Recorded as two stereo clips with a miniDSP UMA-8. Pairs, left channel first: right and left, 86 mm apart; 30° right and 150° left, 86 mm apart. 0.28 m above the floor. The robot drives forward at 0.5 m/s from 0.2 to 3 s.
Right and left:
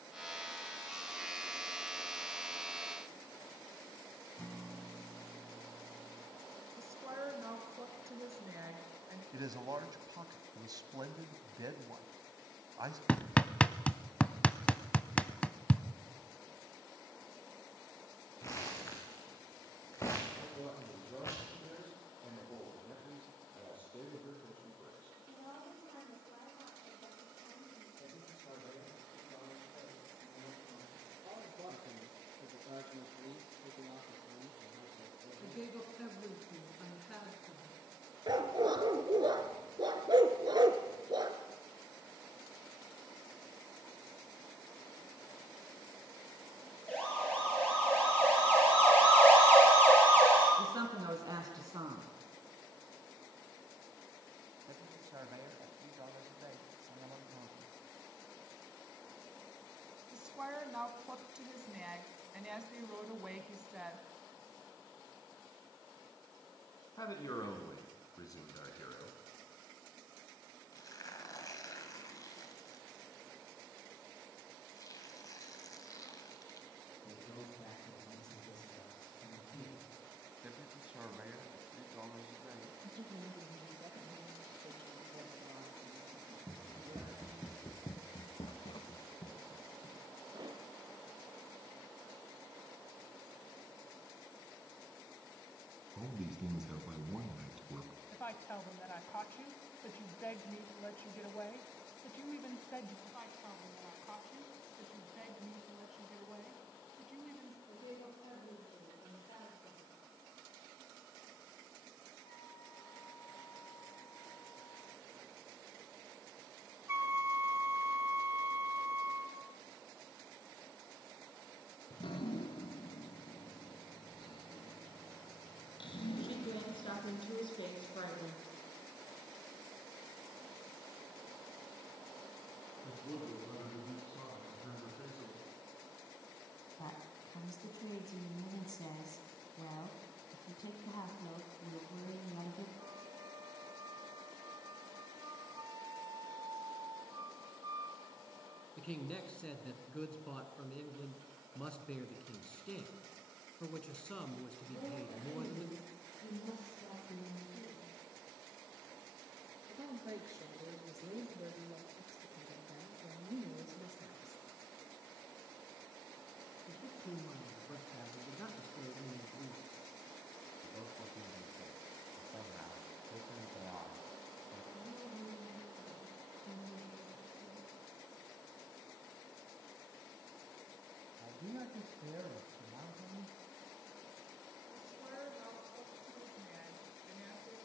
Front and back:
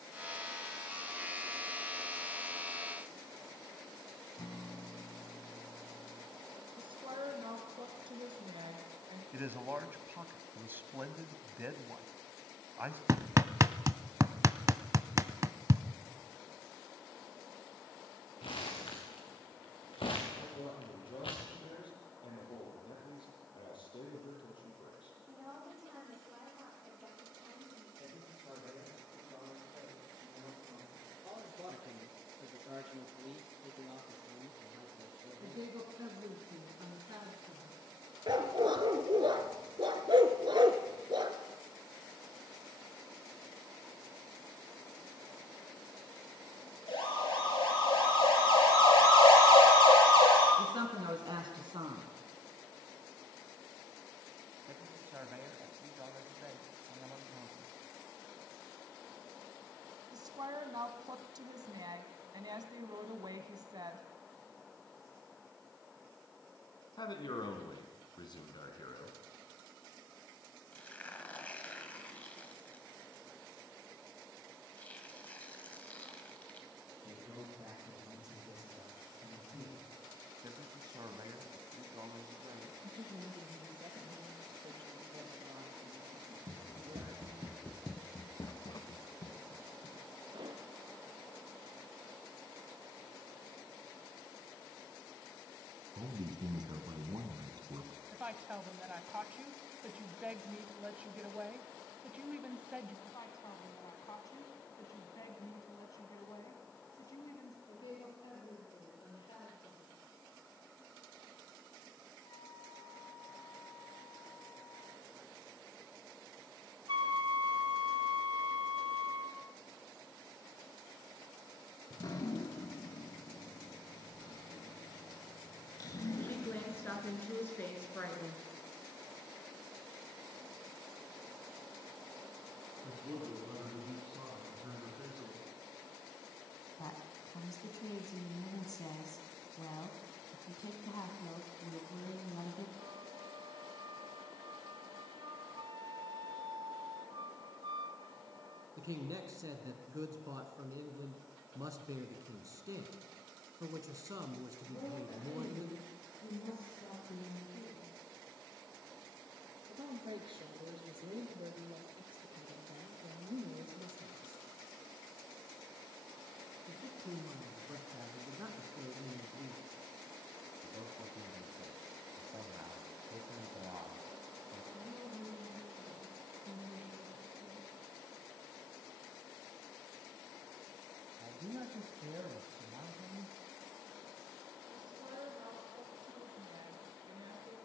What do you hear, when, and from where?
4.4 s a guitar: 20° right, 2.5 m
6.8 s a woman speaking: 145° left, 3 m
9.3 s a man speaking: 90° left, 1.4 m
13.1 s hammering: 165° right, 0.6 m
18.4 s crumpling: 35° right, 4.5 m
20.3 s a man speaking: 20° right, 9 m
25.3 s a woman speaking: 125° right, 8 m
28.0 s a man speaking: 130° right, 10 m
31.2 s a man speaking: 70° left, 3 m
35.4 s a woman speaking: 175° right, 3 m
38.3 s a dog barking: 125° left, 1.6 m
46.9 s a siren: 15° right, 9 m; by 50.5 s 20° right, 7 m
50.6 s a woman speaking: 130° left, 2.5 m
54.7 s a man speaking: 95° left, 2 m
60.1 s a woman speaking: 170° left, 1.9 m
67.0 s a man speaking: 50° right, 3 m
70.7 s tearing paper: 95° right, 2 m
77.0 s a man speaking: 135° right, 8.5 m
80.4 s a man speaking: 160° left, 2 m
82.8 s a woman speaking: 125° left, 6 m
86.5 s running footsteps: 155° left, 2 m; by 90.0 s 55° right, 3.5 m
90.3 s a pop: 130° left, 3.5 m
96.0 s a man speaking: 175° left, 2 m
98.1 s a woman speaking: 145° right, 1.4 m
103.0 s a woman speaking: 5° left, 2.5 m
107.7 s a woman speaking: 60° right, 7.5 m
112.2 s a flute: 60° right, 7 m
116.9 s a flute: 150° left, 1.5 m
121.9 s dripping: 80° right, 0.7 m
126.2 s a woman speaking: 95° right, 4.5 m
132.8 s a man speaking: 145° right, 3.5 m
136.8 s a woman speaking: 60° right, 2 m
142.8 s a flute: 130° left, 1.1 m
148.8 s a man speaking: 165° right, 2.5 m
154.7 s a woman speaking: 70° right, 6 m
159.7 s a woman speaking: 140° left, 5 m
166.7 s a man speaking: 160° right, 2.5 m
170.6 s a man speaking: 165° left, 1.8 m
174.7 s a woman speaking: 145° right, 2.5 m
181.2 s a man speaking: 125° left, 1.5 m
184.7 s a woman speaking: 175° left, 5 m